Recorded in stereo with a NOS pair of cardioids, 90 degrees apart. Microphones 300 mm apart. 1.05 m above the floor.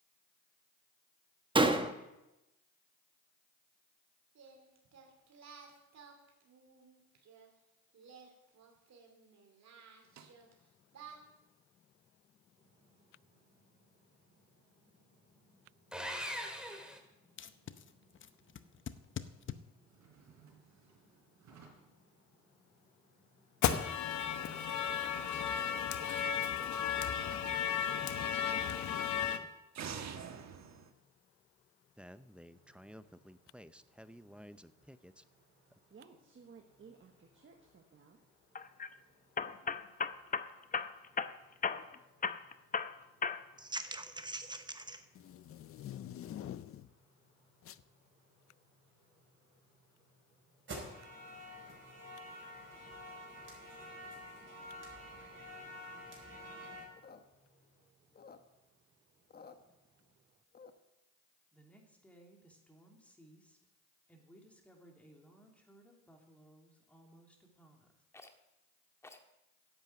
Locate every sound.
1.6 s a door slam: 15° right, 1.0 m
4.3 s singing: 60° right, 2.5 m
10.2 s a snare drum: 70° right, 1.3 m
15.9 s sawing: straight ahead, 1.9 m
17.4 s tape being pulled: 40° left, 0.8 m
19.9 s a drawer: 70° right, 4 m
23.6 s an alarm: 70° left, 1.1 m
29.8 s an explosion: 60° right, 1.2 m
32.0 s a man speaking: 5° right, 0.6 m
35.9 s a woman speaking: 40° right, 1.3 m
38.5 s hammering: 30° left, 0.7 m
43.6 s scissors: 15° right, 0.9 m
45.1 s tape being pulled: 50° left, 0.5 m
50.7 s an alarm: 40° right, 5 m
57.0 s a squeak: 30° left, 1.2 m
61.5 s a woman speaking: 5° left, 3 m
68.1 s a rattle: 10° left, 1.2 m